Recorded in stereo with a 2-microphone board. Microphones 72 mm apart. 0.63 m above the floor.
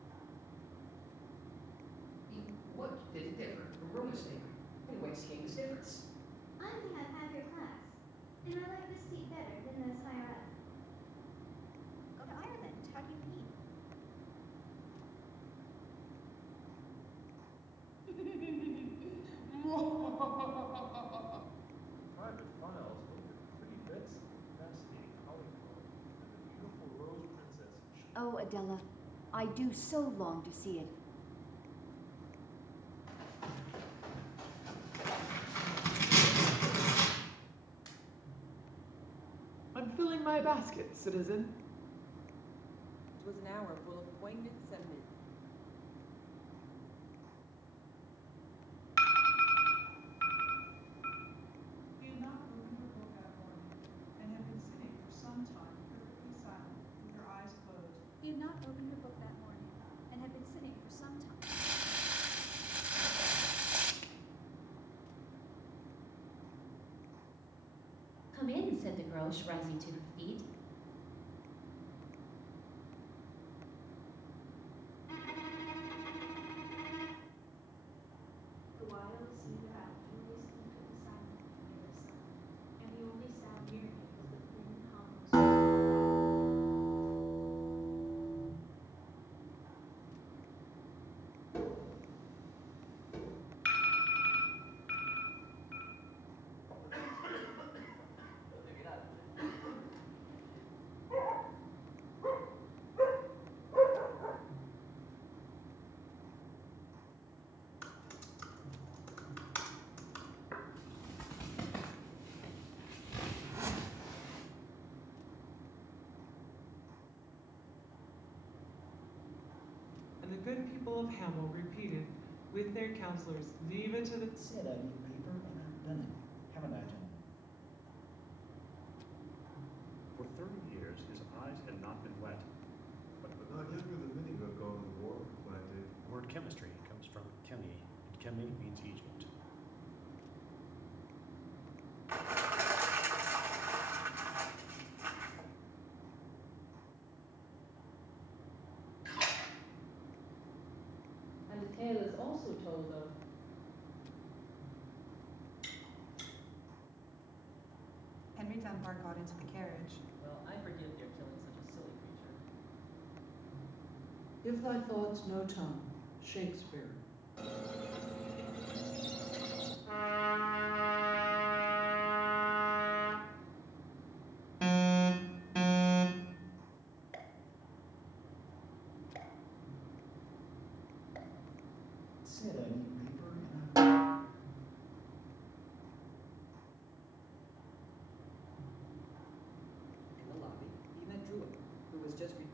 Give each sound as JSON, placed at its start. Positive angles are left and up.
{"t": 2.3, "sound": "a man speaking", "side_deg": 50, "distance_m": 4.5}
{"t": 6.6, "sound": "a woman speaking", "side_deg": 50, "distance_m": 1.8}
{"t": 12.2, "sound": "a woman speaking", "side_deg": 30, "distance_m": 1.7}
{"t": 18.1, "sound": "laughter", "side_deg": 10, "distance_m": 1.4}
{"t": 22.0, "sound": "a man speaking", "side_deg": 75, "distance_m": 2.5}
{"t": 28.1, "sound": "a woman speaking", "side_deg": 25, "distance_m": 0.6}
{"t": 33.1, "sound": "running footsteps", "side_deg": 65, "distance_m": 4.5}
{"t": 34.9, "sound": "tearing paper", "side_deg": 45, "distance_m": 2.5}
{"t": 37.9, "sound": "a pop", "side_deg": 65, "distance_m": 3.0}
{"t": 39.8, "sound": "a woman speaking", "side_deg": -30, "distance_m": 0.9}
{"t": 43.1, "sound": "a woman speaking", "side_deg": 40, "distance_m": 0.8}
{"t": 49.0, "sound": "an alarm", "side_deg": 50, "distance_m": 1.1}
{"t": 52.0, "sound": "a woman speaking", "side_deg": 45, "distance_m": 3.5}
{"t": 58.2, "sound": "a woman speaking", "side_deg": 55, "distance_m": 0.9}
{"t": 61.4, "sound": "crumpling", "side_deg": -20, "distance_m": 0.6}
{"t": 64.0, "sound": "a finger snap", "side_deg": 30, "distance_m": 0.6}
{"t": 68.3, "sound": "a woman speaking", "side_deg": 60, "distance_m": 2.5}
{"t": 75.1, "sound": "a violin", "side_deg": 50, "distance_m": 0.9}
{"t": 78.8, "sound": "a woman speaking", "side_deg": 80, "distance_m": 5.5}
{"t": 85.3, "sound": "a guitar", "side_deg": 65, "distance_m": 1.9}
{"t": 91.5, "sound": "tapping", "side_deg": 35, "distance_m": 1.3}
{"t": 93.7, "sound": "an alarm", "side_deg": 20, "distance_m": 3.0}
{"t": 96.7, "sound": "a cough", "side_deg": 55, "distance_m": 2.5}
{"t": 101.1, "sound": "a dog barking", "side_deg": 75, "distance_m": 4.5}
{"t": 107.8, "sound": "typing on a keyboard", "side_deg": 25, "distance_m": 1.6}
{"t": 110.5, "sound": "footsteps", "side_deg": 30, "distance_m": 3.0}
{"t": 113.4, "sound": "a whoosh", "side_deg": -35, "distance_m": 0.5}
{"t": 120.2, "sound": "a woman speaking", "side_deg": 50, "distance_m": 1.5}
{"t": 124.4, "sound": "a man speaking", "side_deg": 65, "distance_m": 2.5}
{"t": 130.2, "sound": "a man speaking", "side_deg": 45, "distance_m": 1.5}
{"t": 133.4, "sound": "a man speaking", "side_deg": 65, "distance_m": 3.0}
{"t": 136.1, "sound": "a man speaking", "side_deg": -25, "distance_m": 0.8}
{"t": 142.1, "sound": "crushing", "side_deg": -30, "distance_m": 0.7}
{"t": 149.1, "sound": "a splash", "side_deg": 80, "distance_m": 4.0}
{"t": 151.5, "sound": "a woman speaking", "side_deg": 50, "distance_m": 2.5}
{"t": 155.6, "sound": "chewing", "side_deg": 85, "distance_m": 5.0}
{"t": 158.4, "sound": "a woman speaking", "side_deg": 15, "distance_m": 1.4}
{"t": 160.2, "sound": "a man speaking", "side_deg": 45, "distance_m": 2.5}
{"t": 164.4, "sound": "a woman speaking", "side_deg": 45, "distance_m": 1.4}
{"t": 167.4, "sound": "a squeak", "side_deg": 15, "distance_m": 0.7}
{"t": 169.9, "sound": "a trumpet", "side_deg": 65, "distance_m": 2.5}
{"t": 174.6, "sound": "an alarm", "side_deg": 15, "distance_m": 1.4}
{"t": 177.1, "sound": "a pop", "side_deg": 30, "distance_m": 1.4}
{"t": 182.2, "sound": "a man speaking", "side_deg": 75, "distance_m": 3.5}
{"t": 183.8, "sound": "a snare drum", "side_deg": -55, "distance_m": 0.9}
{"t": 190.2, "sound": "a man speaking", "side_deg": 50, "distance_m": 1.9}